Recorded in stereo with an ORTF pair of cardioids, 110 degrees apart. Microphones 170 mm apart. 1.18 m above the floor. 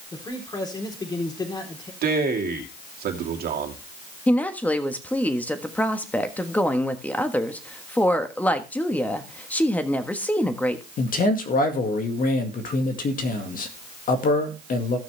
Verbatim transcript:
The Free Press in its beginnings did not attain... Day, said Little John. He naturally was pleased at the prospect of going with the others, for, like Julia, she had never seen a great... Intense rivalry ran between the two towns, Upper and Lower.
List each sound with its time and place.
0.1 s a man speaking: 25° left, 3.5 m
2.0 s a man speaking: 60° right, 2.5 m
4.3 s a woman speaking: 10° left, 1.4 m
11.0 s a man speaking: 55° left, 2 m